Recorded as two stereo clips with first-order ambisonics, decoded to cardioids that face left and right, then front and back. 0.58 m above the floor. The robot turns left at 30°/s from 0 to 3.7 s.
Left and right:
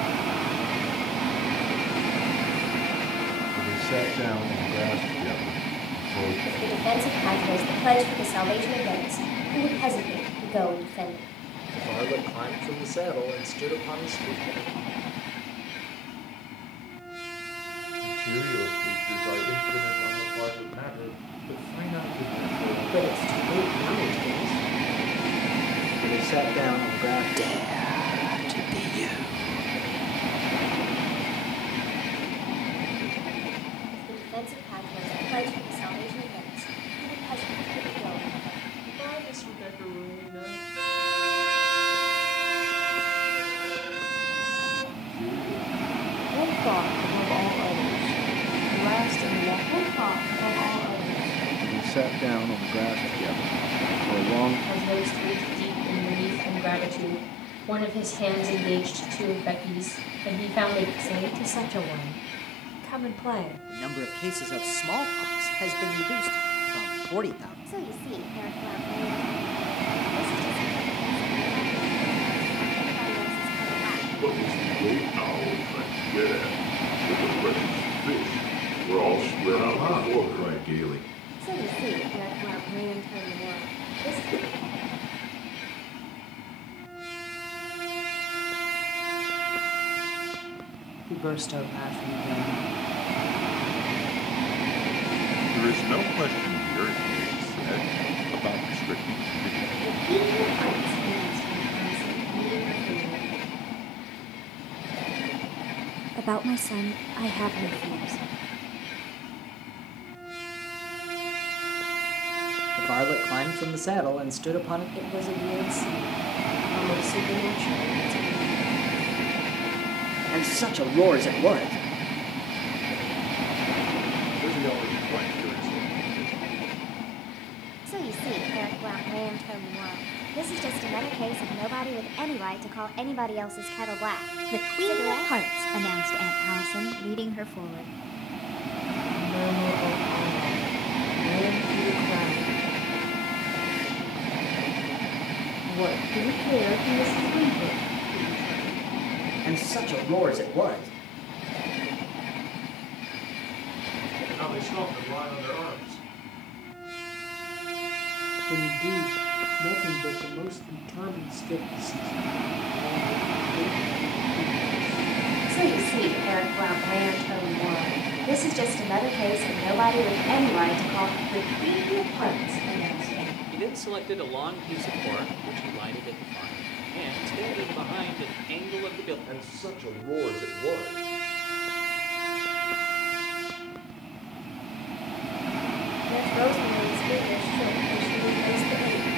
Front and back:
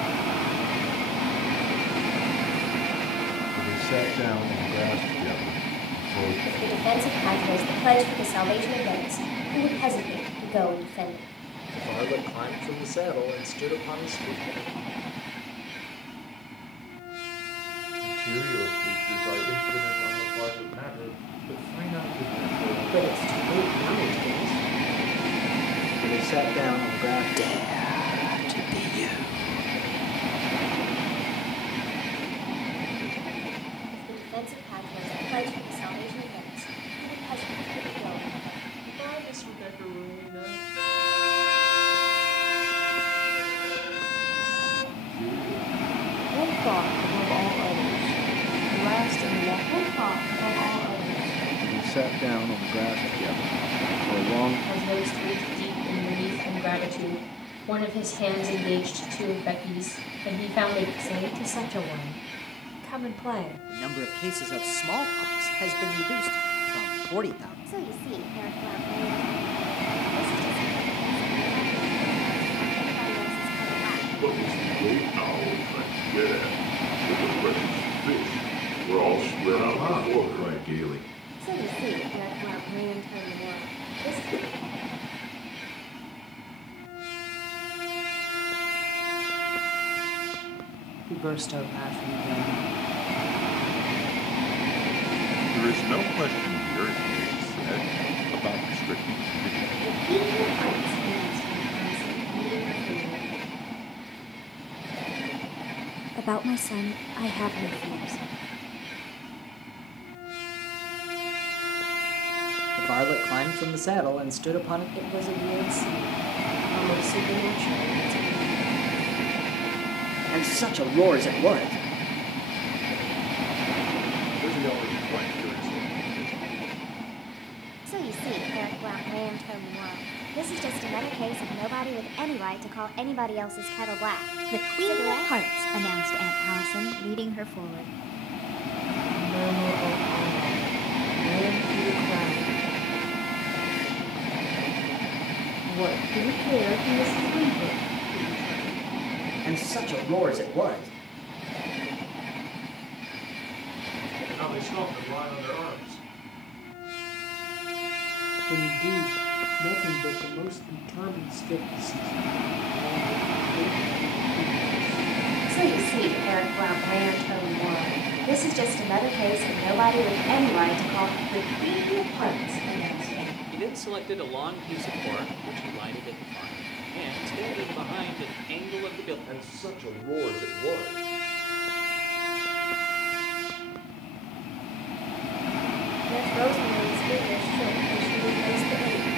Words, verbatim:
Sat down and grasped together. If the defensive pathway is the pledge for the salvation of those who would hesitate to go and defend it. The varlet climbed from the saddle and stood upon his feet. Material creatures are infinite on the part of matter, but finite in nature. But it's too late now, it is. So they sat down and grasped together. Dare to be you. Defensive pathways are pledged for the salvation of those who would hesitate to go. Goodbye, Miss Rebecca Rowena. One thought above all others. Last and one thought above all others. We sat down on the grass together for a long time. As those three deep in relief and gratitude, one of his hands engaged two of Becky's, and he found they could say to such a one, come and play. The number of cases of smallpox has been reduced from forty thousand. So you see, Eric Brown, this is just what was the great owl trying to get at with the precious fish were all spread out before her. Cried gaily. So you see, Eric Brown, ran toward the world. This is He burst out laughing again. There is no question here, he said, about restricting activity. About my son, I have no fears. The varlet climbed from the saddle and stood upon it. It was a weird scene, almost supernatural in its beauty. And such a roar as it was. So you see, Eric Blount ran toward the world. This is just another case of nobody with any right to call anybody else's kettle black. The Queen of Hearts, announced Aunt Allison, leading her forward. Murmur of awe ran through the crowd. What do you care for Missus Weaver? And such a roar as it was. How they stopped and lied on their arms. And indeed, nothing but the most determined skepticism. So you see, Eric Blount ran toward the world. This is just another case of nobody with any right to call the Queen of Hearts, announced him. He then selected a long piece of pork, which he lighted at the fire, and standing behind an angle of the building. And such a roar as it was. Miss Rosemary's fingers shook as she replaced the bait.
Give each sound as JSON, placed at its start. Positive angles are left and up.
{"t": 3.6, "sound": "a man speaking", "azimuth_deg": 5, "distance_m": 1.6}
{"t": 6.5, "sound": "a woman speaking", "azimuth_deg": 30, "distance_m": 3.5}
{"t": 11.8, "sound": "a man speaking", "azimuth_deg": 25, "distance_m": 1.7}
{"t": 18.0, "sound": "a man speaking", "azimuth_deg": 95, "distance_m": 2.0}
{"t": 22.9, "sound": "a woman speaking", "azimuth_deg": 165, "distance_m": 2.0}
{"t": 26.0, "sound": "a man speaking", "azimuth_deg": 60, "distance_m": 2.0}
{"t": 27.4, "sound": "whispering", "azimuth_deg": -15, "distance_m": 0.8}
{"t": 33.9, "sound": "a woman speaking", "azimuth_deg": -160, "distance_m": 3.0}
{"t": 38.9, "sound": "a woman speaking", "azimuth_deg": 155, "distance_m": 2.0}
{"t": 40.8, "sound": "a violin", "azimuth_deg": -20, "distance_m": 1.1}
{"t": 44.9, "sound": "a man speaking", "azimuth_deg": 165, "distance_m": 3.5}
{"t": 46.3, "sound": "a woman speaking", "azimuth_deg": 55, "distance_m": 1.2}
{"t": 49.7, "sound": "a woman speaking", "azimuth_deg": 135, "distance_m": 4.0}
{"t": 51.6, "sound": "a man speaking", "azimuth_deg": -95, "distance_m": 0.6}
{"t": 54.7, "sound": "a woman speaking", "azimuth_deg": 45, "distance_m": 2.5}
{"t": 61.0, "sound": "a woman speaking", "azimuth_deg": 90, "distance_m": 2.5}
{"t": 63.7, "sound": "a man speaking", "azimuth_deg": 55, "distance_m": 0.8}
{"t": 67.7, "sound": "a woman speaking", "azimuth_deg": 30, "distance_m": 1.4}
{"t": 74.2, "sound": "a man speaking", "azimuth_deg": -170, "distance_m": 7.0}
{"t": 79.5, "sound": "a man speaking", "azimuth_deg": 90, "distance_m": 4.5}
{"t": 81.4, "sound": "a woman speaking", "azimuth_deg": -175, "distance_m": 1.6}
{"t": 84.3, "sound": "a whoosh", "azimuth_deg": 75, "distance_m": 1.4}
{"t": 91.1, "sound": "a woman speaking", "azimuth_deg": 120, "distance_m": 1.5}
{"t": 95.5, "sound": "a man speaking", "azimuth_deg": 70, "distance_m": 0.8}
{"t": 99.8, "sound": "a woman speaking", "azimuth_deg": -140, "distance_m": 4.0}
{"t": 106.2, "sound": "a woman speaking", "azimuth_deg": -45, "distance_m": 0.7}
{"t": 112.8, "sound": "a man speaking", "azimuth_deg": -165, "distance_m": 1.0}
{"t": 115.0, "sound": "a woman speaking", "azimuth_deg": 165, "distance_m": 2.5}
{"t": 120.3, "sound": "a man speaking", "azimuth_deg": -165, "distance_m": 1.4}
{"t": 124.4, "sound": "a man speaking", "azimuth_deg": 60, "distance_m": 3.5}
{"t": 127.9, "sound": "a woman speaking", "azimuth_deg": -170, "distance_m": 0.8}
{"t": 134.5, "sound": "a woman speaking", "azimuth_deg": 145, "distance_m": 0.8}
{"t": 139.1, "sound": "a woman speaking", "azimuth_deg": 110, "distance_m": 2.5}
{"t": 145.7, "sound": "a woman speaking", "azimuth_deg": 60, "distance_m": 1.5}
{"t": 149.4, "sound": "a man speaking", "azimuth_deg": 115, "distance_m": 4.0}
{"t": 154.3, "sound": "a man speaking", "azimuth_deg": -165, "distance_m": 5.5}
{"t": 158.5, "sound": "a man speaking", "azimuth_deg": 10, "distance_m": 1.3}
{"t": 165.5, "sound": "a woman speaking", "azimuth_deg": -175, "distance_m": 4.0}
{"t": 171.3, "sound": "a woman speaking", "azimuth_deg": -160, "distance_m": 10.0}
{"t": 173.5, "sound": "a man speaking", "azimuth_deg": -135, "distance_m": 1.4}
{"t": 179.3, "sound": "a man speaking", "azimuth_deg": -140, "distance_m": 1.9}
{"t": 186.1, "sound": "a woman speaking", "azimuth_deg": 100, "distance_m": 3.5}